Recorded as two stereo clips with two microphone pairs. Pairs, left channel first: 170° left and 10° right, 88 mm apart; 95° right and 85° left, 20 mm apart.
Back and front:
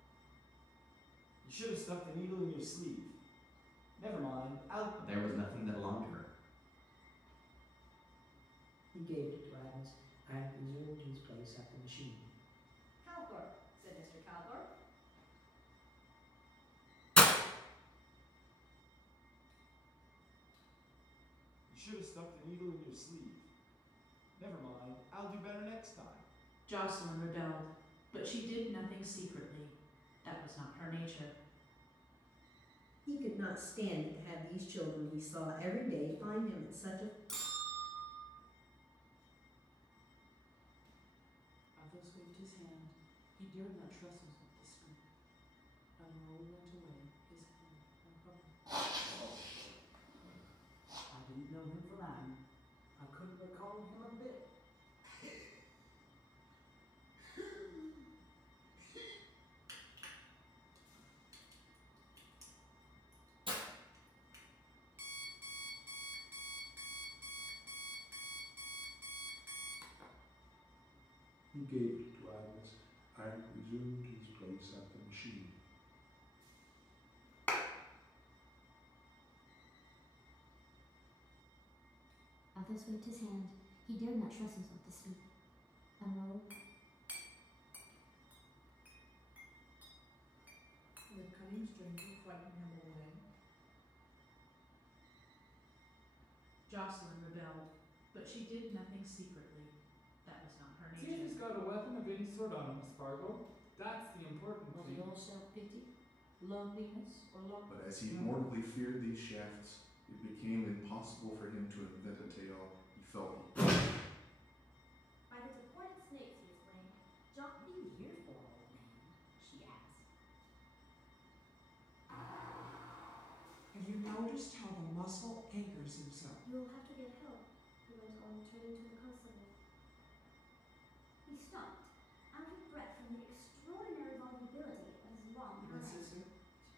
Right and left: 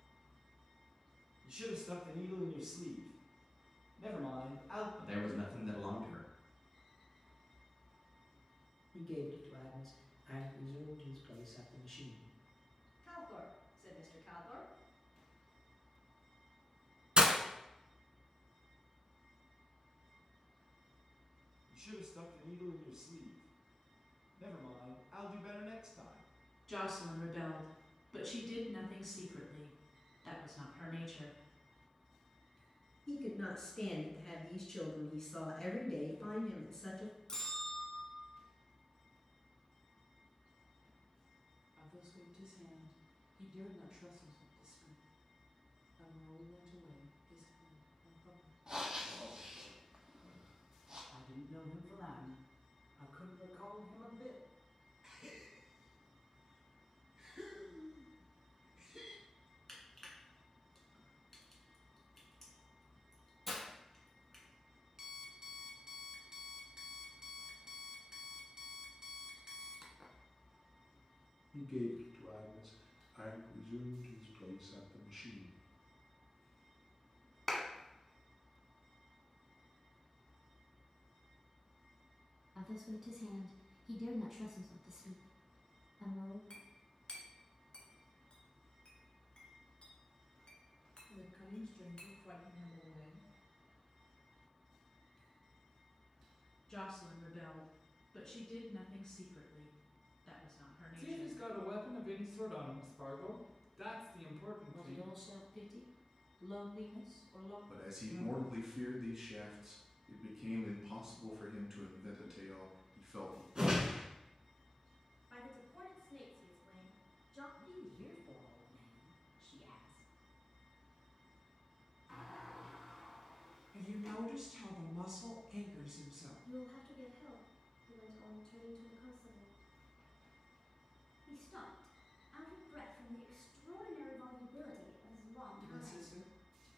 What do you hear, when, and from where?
1.4 s a man speaking: 105° left, 1.5 m; by 4.9 s 60° right, 1.3 m
5.0 s a man speaking: 55° left, 1.3 m
8.9 s a man speaking: 15° right, 1.9 m
13.0 s a woman speaking: 70° right, 1.7 m
17.2 s breaking glass: 95° left, 0.5 m
21.7 s a man speaking: 65° left, 1.1 m
26.7 s a woman speaking: 160° right, 1.3 m
33.1 s a woman speaking: 45° right, 1.5 m
37.3 s a bell: 110° right, 0.7 m
41.8 s a woman speaking: 85° left, 2 m
48.7 s breathing: 30° left, 1.2 m
51.1 s a man speaking: 155° right, 1.4 m
55.0 s a gasp: 20° left, 1.7 m
59.7 s crushing: 25° right, 1.4 m
63.5 s breaking glass: 10° right, 1.4 m
65.0 s an alarm clock: 35° left, 0.8 m
71.5 s a man speaking: 5° right, 1.9 m
77.5 s a clap: 160° right, 1.1 m
82.5 s a woman speaking: 65° left, 1.6 m
86.5 s a clink: 75° right, 1.1 m
91.1 s a woman speaking: 75° right, 1.7 m
96.7 s a woman speaking: 35° right, 1.3 m
101.0 s a man speaking: 155° left, 1.6 m
104.7 s a woman speaking: 5° right, 1.6 m
107.7 s a man speaking: 150° left, 1.2 m
113.5 s a whoosh: 105° left, 1.4 m
115.3 s a woman speaking: 175° right, 1.5 m
117.6 s a woman speaking: 110° right, 1.9 m
122.1 s a sliding door: 175° left, 1.8 m
123.7 s a woman speaking: 95° left, 1.0 m
126.5 s a woman speaking: 120° right, 1.3 m
131.3 s a woman speaking: 155° right, 1.8 m
135.6 s a man speaking: 20° right, 1.5 m